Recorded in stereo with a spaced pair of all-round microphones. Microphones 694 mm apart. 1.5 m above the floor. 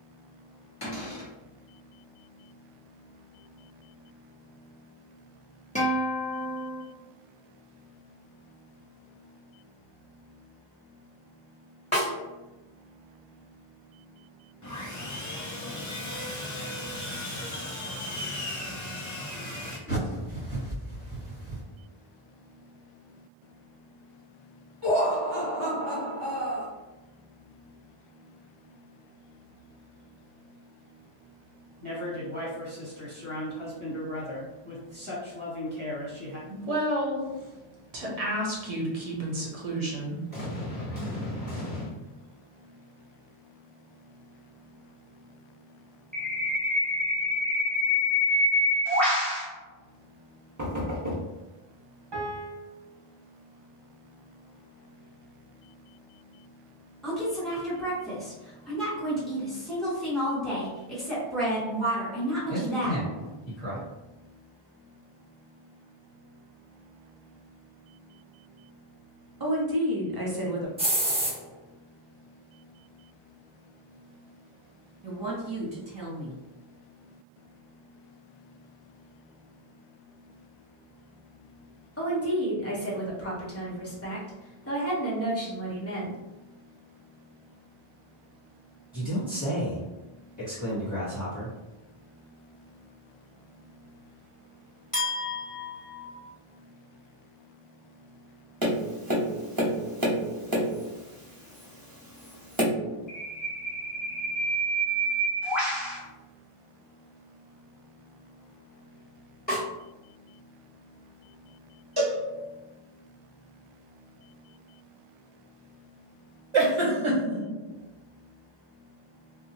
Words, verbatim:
Never did wife or sister surround husband or brother with such loving care as she had. Well, to ask you to keep in seclusion. I'll get some after breakfast. I'm not going to eat a single thing all day, except bread and water, and not much of that. He cried. Oh, indeed, I said with a... I want you to tell me. Oh, indeed, I said with a proper tone of respect, though I hadn't a notion what he meant. You don't say, exclaimed the grasshopper.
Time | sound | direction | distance
0.8 | a cupboard door | 30° left (ahead or behind) | 1.3 m
5.8 | a guitar | 10° left (ahead or behind) | 0.7 m
11.9 | a snare drum | 10° left (ahead or behind) | 1.9 m
14.6 | sawing | 30° left (ahead or behind) | 0.5 m
19.9 | a bird | 15° left (ahead or behind) | 1.9 m
24.8 | laughter | 35° right (ahead or behind) | 1.6 m
31.8 | a man speaking | 45° right (ahead or behind) | 1.5 m
36.5 | a woman speaking | 60° right (ahead or behind) | 0.9 m
40.3 | an explosion | 35° right (ahead or behind) | 2.0 m
46.1 | a bird | centre (ahead or behind) | 1.2 m
50.6 | knocking | 25° right (ahead or behind) | 0.7 m
52.1 | a piano | 40° right (ahead or behind) | 0.9 m
57.0 | a woman speaking | centre (ahead or behind) | 1.3 m
62.5 | a man speaking | 10° left (ahead or behind) | 1.9 m
69.4 | a woman speaking | 35° right (ahead or behind) | 0.6 m
70.8 | a hiss | 10° right (ahead or behind) | 1.1 m
75.0 | a woman speaking | 40° right (ahead or behind) | 1.8 m
82.0 | a woman speaking | 20° left (ahead or behind) | 1.0 m
88.9 | a man speaking | 10° left (ahead or behind) | 1.6 m
94.9 | a clink | 10° left (ahead or behind) | 1.9 m
98.6 | tapping | 30° right (ahead or behind) | 1.0 m
103.1 | a bird | centre (ahead or behind) | 0.9 m
109.5 | a snare drum | 15° left (ahead or behind) | 1.9 m
112.0 | a cowbell | 30° right (ahead or behind) | 1.7 m
116.5 | a giggle | 45° right (ahead or behind) | 1.0 m